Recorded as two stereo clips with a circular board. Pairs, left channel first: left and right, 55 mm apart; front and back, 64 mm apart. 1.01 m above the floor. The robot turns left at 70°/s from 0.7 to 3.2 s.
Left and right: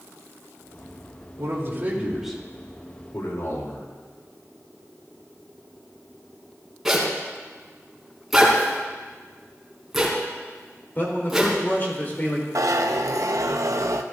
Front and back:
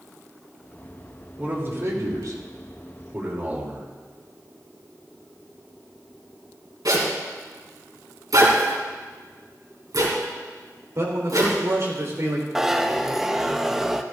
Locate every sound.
1.4 s a man speaking: 110° right, 3.5 m; by 3.9 s 120° left, 3.5 m
6.8 s a zipper: 175° right, 3.5 m
10.9 s a man speaking: 140° left, 4 m
12.6 s a zipper: 95° right, 0.8 m